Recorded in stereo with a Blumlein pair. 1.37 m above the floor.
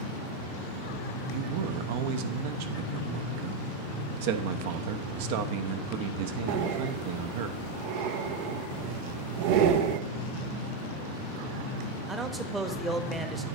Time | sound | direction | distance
1.3 | a man speaking | 50° right | 0.8 m
6.5 | breathing | 45° right | 0.6 m
12.1 | a man speaking | 15° right | 1.0 m